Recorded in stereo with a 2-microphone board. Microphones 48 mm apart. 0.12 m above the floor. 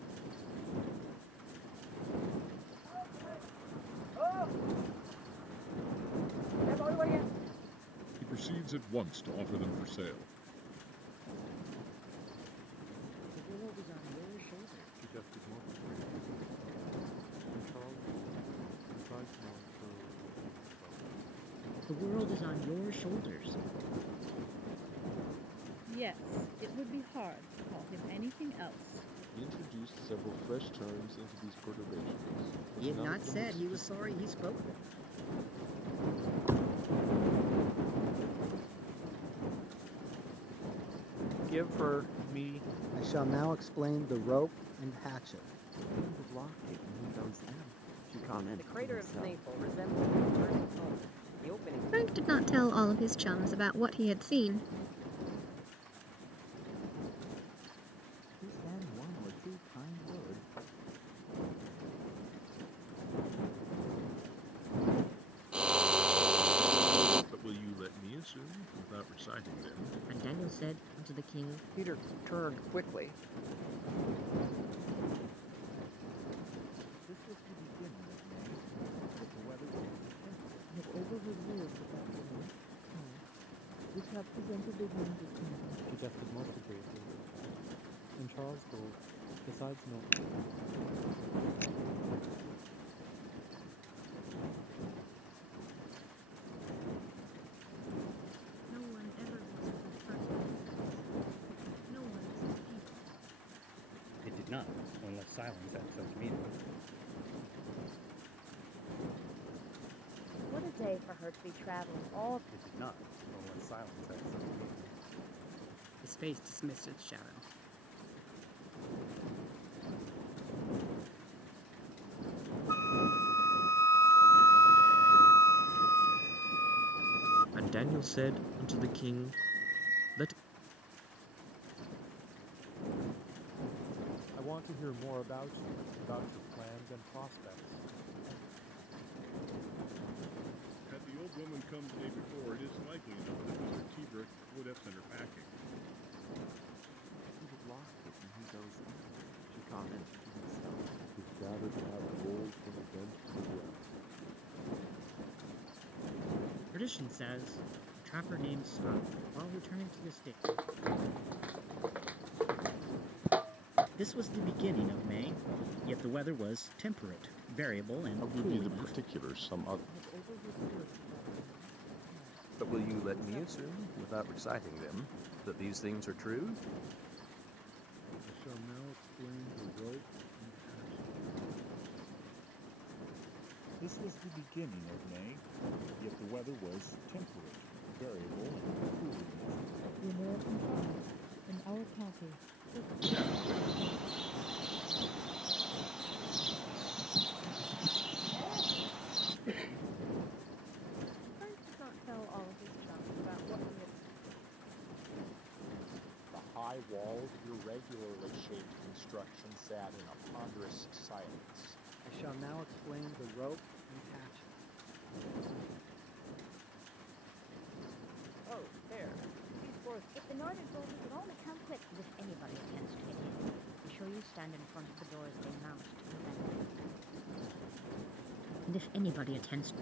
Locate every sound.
2.9 s a shout: 20° right (ahead or behind); by 7.3 s 15° right (ahead or behind)
8.2 s a man speaking: 5° left (ahead or behind)
13.3 s a man speaking: 35° left (ahead or behind)
15.0 s a man speaking: 30° left (ahead or behind)
21.9 s a man speaking: 30° left (ahead or behind)
25.9 s a woman speaking: 50° right (ahead or behind)
29.4 s a man speaking: 15° left (ahead or behind)
32.8 s a man speaking: 20° right (ahead or behind)
36.5 s a door slam: 55° right (ahead or behind)
41.5 s a man speaking: 10° left (ahead or behind)
43.0 s a man speaking: 5° left (ahead or behind)
46.1 s a woman speaking: 20° left (ahead or behind)
48.6 s a man speaking: 20° left (ahead or behind)
51.9 s a woman speaking: 15° right (ahead or behind)
58.4 s a man speaking: 75° left (ahead or behind)
60.6 s a microwave: 70° left (ahead or behind)
65.5 s a drill: 20° right (ahead or behind)
67.3 s a man speaking: 5° left (ahead or behind)
70.1 s a man speaking: 25° left (ahead or behind)
71.8 s a man speaking: 85° left
77.1 s a man speaking: 85° left
80.7 s a woman speaking: 65° left (ahead or behind)
85.9 s a man speaking: 65° left (ahead or behind)
90.1 s a camera shutter: 50° left (ahead or behind)
98.7 s a woman speaking: 10° right (ahead or behind)
104.2 s a man speaking: 35° right (ahead or behind)
110.5 s a woman speaking: 45° left (ahead or behind)
112.5 s a man speaking: 80° left
116.0 s a man speaking: 20° right (ahead or behind)
122.7 s a flute: 80° left
127.5 s a man speaking: 15° right (ahead or behind)
129.3 s a squeak: 80° right
134.4 s a man speaking: 65° left (ahead or behind)
140.9 s a man speaking: 30° right (ahead or behind)
147.4 s a woman speaking: 5° right (ahead or behind)
151.2 s a man speaking: 40° left (ahead or behind)
156.7 s a man speaking: 15° right (ahead or behind)
160.4 s a rattle: 35° right (ahead or behind)
164.0 s a man speaking: 15° right (ahead or behind)
168.2 s a man speaking: centre (ahead or behind)
169.9 s a woman speaking: 50° left (ahead or behind)
172.6 s a man speaking: centre (ahead or behind)
178.2 s a man speaking: 10° right (ahead or behind)
183.8 s a man speaking: 65° left (ahead or behind)
190.0 s a woman speaking: 45° left (ahead or behind)
193.0 s a bird: 10° right (ahead or behind)
199.5 s a cough: 20° right (ahead or behind)
201.4 s a woman speaking: 55° left (ahead or behind)
206.3 s a man speaking: 20° right (ahead or behind)
212.1 s a man speaking: 10° left (ahead or behind)
218.5 s a man speaking: 25° left (ahead or behind)
220.2 s a woman speaking: 50° left (ahead or behind)
221.9 s a woman speaking: 15° left (ahead or behind)
228.7 s a woman speaking: 30° left (ahead or behind)